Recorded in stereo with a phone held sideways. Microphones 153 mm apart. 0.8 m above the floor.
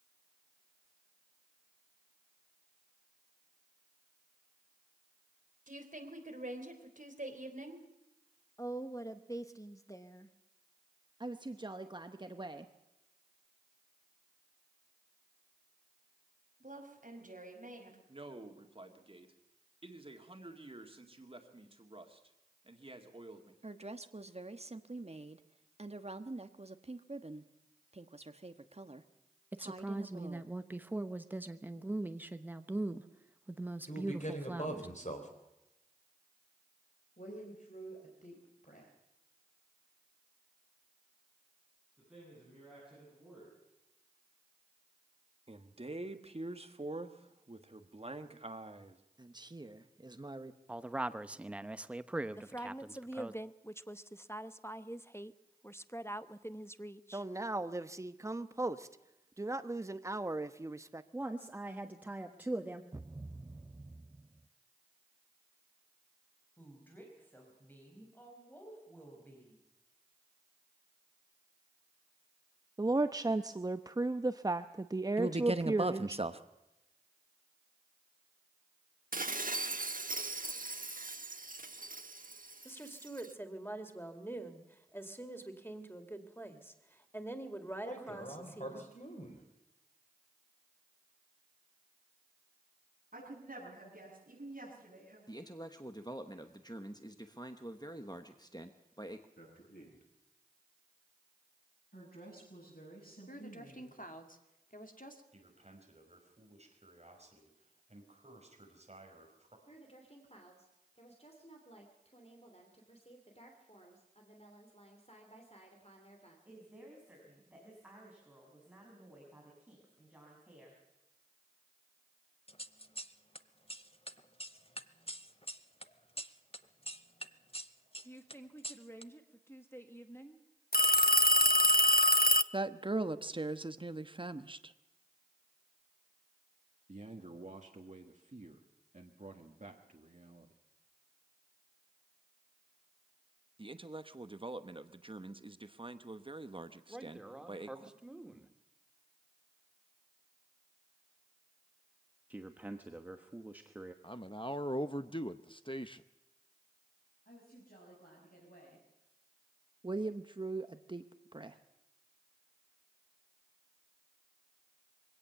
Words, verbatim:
Do you think we could arrange it for Tuesday evening? Oh, what a Bastian's there. I was too jolly glad to get away. Bluff and Jerry may have... No, replied the gate. It is a hundred years since you left me to rust, and he has oiled me. Her dress was very simply made, and around the neck was a pink ribbon. Pink was her favorite color. It surprised me that what before was desert and gloomy should now bloom with the most beautiful flowers. He will be getting flowers. Above himself. William drew a deep breath. The thing is a mere accident of word. And day peers forth with her blank eyes. And here is my report. All the robbers unanimously approved the of the captain's proposal. The fragments of the event which was to satisfy his hate were spread out within his reach. So now, Livesey, come post. Do not lose an hour if you respect. Once I had to tie up two of them. Who drinks of me, a wolf will be. The Lord Chancellor proved the fact that the heir to He will be getting above himself. Mister Stewart said we might as well noon, as soon as we came to a good place, and then he would ride across and see Harvest Moon. I could never have guessed, even yesterday. The intellectual development of the Germans is defined to a very large extent by a... Chapter eight. Her dress was very simple. Through the drifting clouds, there was just... He repented of her foolish curiosity and cursed her desire of pride. Through the drifting clouds, there was just enough light to enable them to perceive the dark forms of the melons lying side by side upon their vines. It is very certain that this Irish girl was not annoyed by the kinks in John's hair. Do you think we could arrange it for Tuesday evening? That girl upstairs is nearly famished. The anger washed away the fear and brought him back to reality. The intellectual development of the Germans is defined to a very large extent right there on by a Harvest Moon. She repented of her foolish curiosity. I'm an hour overdue at the station. I was too jolly glad to get away. William drew a deep breath.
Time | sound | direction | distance
5.7 | a woman speaking | 60° right (ahead or behind) | 3.5 m
8.6 | a woman speaking | 20° left (ahead or behind) | 1.0 m
11.2 | a woman speaking | 30° right (ahead or behind) | 0.9 m
16.6 | a woman speaking | 60° right (ahead or behind) | 5 m
18.1 | a man speaking | 35° right (ahead or behind) | 1.9 m
23.6 | a woman speaking | 45° right (ahead or behind) | 1.2 m
29.5 | a woman speaking | 10° right (ahead or behind) | 1.0 m
33.9 | a man speaking | 50° left (ahead or behind) | 4 m
37.2 | a woman speaking | 55° left (ahead or behind) | 3.5 m
42.0 | a man speaking | 5° right (ahead or behind) | 9.5 m
45.5 | a man speaking | 40° right (ahead or behind) | 1.6 m
49.2 | a man speaking | 30° right (ahead or behind) | 1.2 m
50.7 | a man speaking | 10° right (ahead or behind) | 0.8 m
52.3 | a woman speaking | 15° left (ahead or behind) | 0.7 m
57.1 | a man speaking | 20° right (ahead or behind) | 0.9 m
61.1 | a woman speaking | 10° right (ahead or behind) | 1.2 m
62.9 | a thud | 20° right (ahead or behind) | 0.6 m
66.6 | a woman speaking | 10° left (ahead or behind) | 4 m
72.8 | a woman speaking | 25° right (ahead or behind) | 0.6 m
75.2 | a man speaking | 40° right (ahead or behind) | 1.0 m
79.1 | dishes clattering | 65° right (ahead or behind) | 1.0 m
82.7 | a woman speaking | 15° left (ahead or behind) | 2.5 m
87.8 | a man speaking | 55° left (ahead or behind) | 3.5 m
93.1 | a woman speaking | 65° right (ahead or behind) | 6 m
95.3 | a man speaking | 25° left (ahead or behind) | 1.1 m
99.4 | a man speaking | 80° left | 8.5 m
101.9 | a woman speaking | 75° left (ahead or behind) | 7 m
103.3 | a woman speaking | 60° left (ahead or behind) | 2.5 m
105.3 | a man speaking | 45° right (ahead or behind) | 5.5 m
109.7 | a woman speaking | 40° left (ahead or behind) | 3 m
116.5 | a woman speaking | 10° right (ahead or behind) | 5 m
122.5 | scissors | 40° left (ahead or behind) | 0.7 m
128.0 | a woman speaking | 15° left (ahead or behind) | 1.5 m
130.7 | a phone ringing | 80° left | 0.6 m
132.5 | a woman speaking | 35° right (ahead or behind) | 1.0 m
136.9 | a man speaking | 55° right (ahead or behind) | 1.6 m
143.6 | a man speaking | 35° right (ahead or behind) | 1.0 m
146.9 | a man speaking | 5° right (ahead or behind) | 1.9 m
152.3 | a man speaking | 10° right (ahead or behind) | 1.1 m
154.0 | a man speaking | 35° left (ahead or behind) | 0.6 m
157.2 | a woman speaking | 70° left (ahead or behind) | 5.5 m
159.8 | a woman speaking | 30° right (ahead or behind) | 0.8 m